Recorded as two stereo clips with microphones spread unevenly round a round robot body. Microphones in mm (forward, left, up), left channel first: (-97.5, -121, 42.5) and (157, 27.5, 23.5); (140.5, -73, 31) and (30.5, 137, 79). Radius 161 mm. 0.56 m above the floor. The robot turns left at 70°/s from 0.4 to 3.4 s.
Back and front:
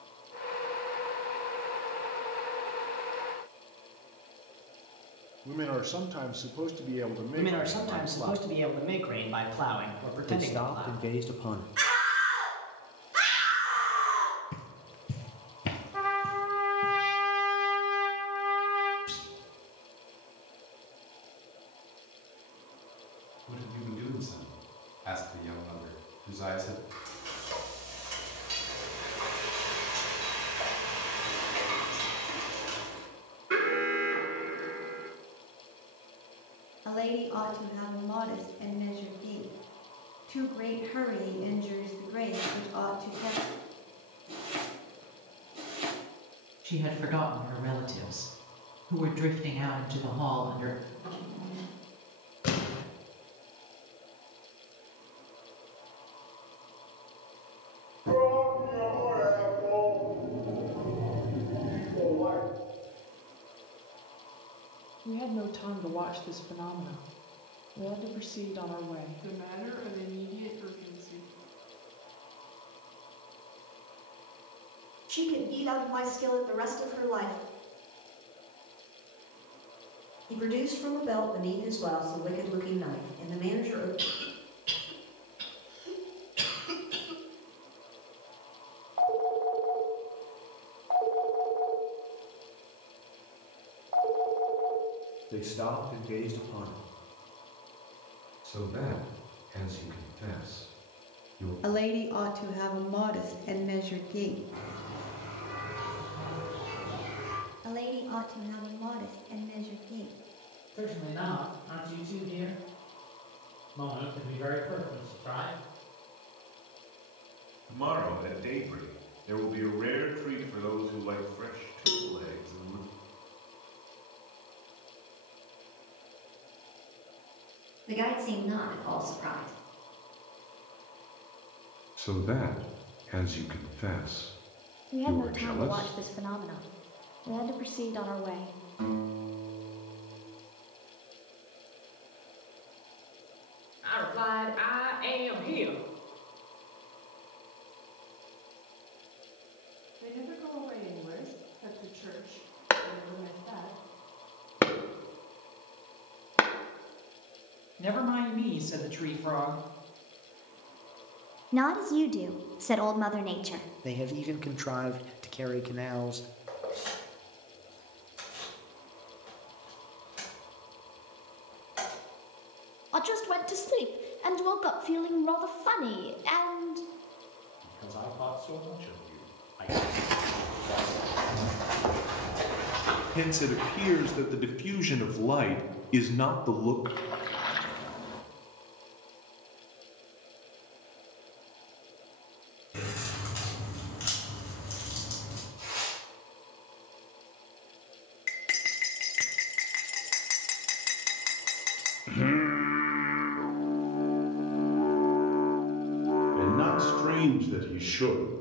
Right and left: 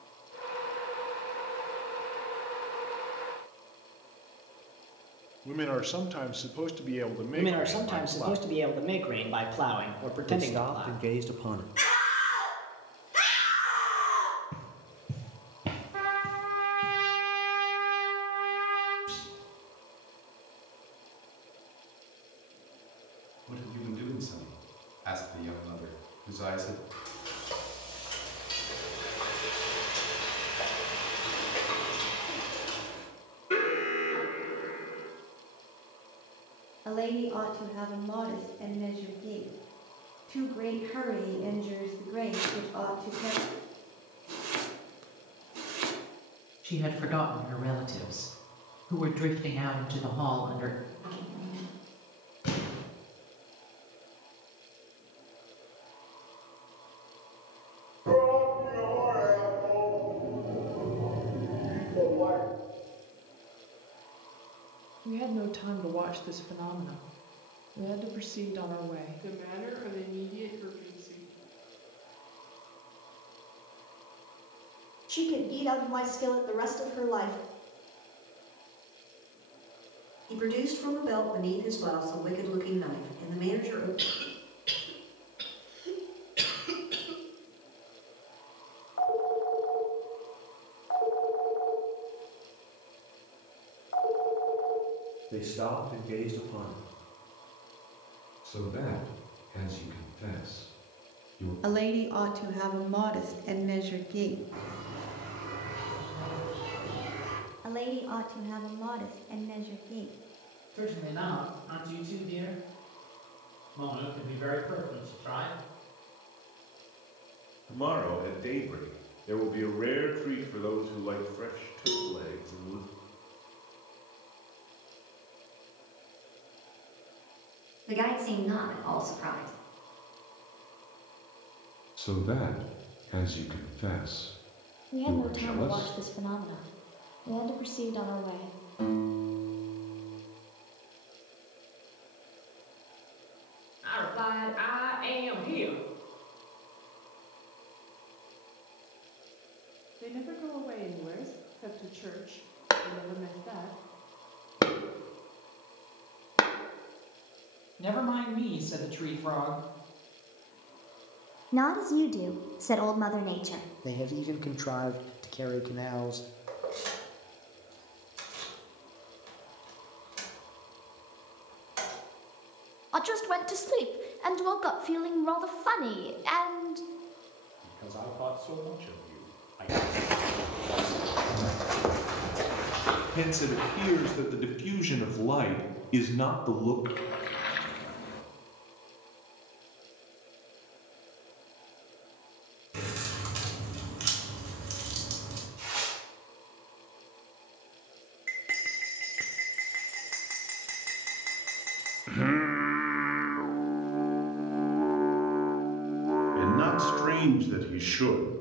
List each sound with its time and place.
5.5 s a man speaking: 10° right, 0.7 m
7.3 s a man speaking: 50° left, 1.3 m
10.3 s a man speaking: 160° left, 0.6 m
11.8 s a scream: 10° right, 1.8 m
14.5 s footsteps: 120° right, 0.7 m; by 16.9 s 140° left, 1.1 m
15.9 s a trumpet: 120° left, 1.2 m
19.1 s a clunk: 135° right, 2 m
23.5 s a man speaking: 110° left, 3.5 m
26.9 s frying: 5° left, 2.5 m
33.5 s an alarm: 10° right, 1.7 m
36.9 s a woman speaking: 145° right, 1.3 m
42.3 s chopping: 105° left, 1.0 m
46.6 s a woman speaking: 30° left, 3 m
50.9 s a drawer: 90° left, 4 m
52.4 s an explosion: 110° right, 0.7 m
58.1 s a shout: 80° left, 3.5 m
65.0 s a woman speaking: 140° left, 0.9 m
69.2 s a woman speaking: 60° left, 2 m
75.1 s a woman speaking: 5° left, 2.0 m
80.3 s a woman speaking: 115° left, 3.5 m
84.0 s a cough: 70° left, 2.5 m
89.0 s a phone ringing: 35° right, 2 m
95.3 s a man speaking: 160° left, 1.3 m
98.4 s a man speaking: 20° right, 2.5 m
101.6 s a woman speaking: 160° left, 0.8 m
104.5 s a bell: 90° left, 3 m
107.6 s a woman speaking: 20° left, 1.1 m
110.7 s a man speaking: 135° left, 1.9 m
117.7 s a man speaking: 10° left, 3 m
121.9 s a cowbell: 175° left, 0.9 m
127.9 s a woman speaking: 95° left, 4 m
132.0 s a man speaking: 65° right, 0.9 m
134.9 s a woman speaking: 65° right, 1.0 m
138.8 s a guitar: 5° left, 3 m
143.8 s a woman speaking: 95° right, 1.9 m
150.0 s a woman speaking: 20° left, 1.4 m
152.7 s a clap: 70° right, 0.8 m
157.8 s a woman speaking: 95° right, 1.4 m
161.5 s a woman speaking: 55° right, 0.7 m
163.8 s a man speaking: 50° right, 0.6 m
166.5 s keys jangling: 115° left, 2 m
172.9 s a woman speaking: 115° right, 0.6 m
177.6 s a man speaking: 170° left, 1.6 m
179.7 s running footsteps: 115° left, 0.5 m; by 184.2 s 30° left, 4 m
183.2 s a man speaking: 90° right, 0.9 m
186.8 s a splash: 75° right, 0.7 m
192.7 s keys jangling: 125° left, 1.9 m
195.6 s tearing paper: 115° left, 3.5 m
198.3 s cutlery clinking: 155° right, 0.7 m
202.1 s singing: 125° right, 0.5 m
206.4 s a man speaking: 100° left, 1.4 m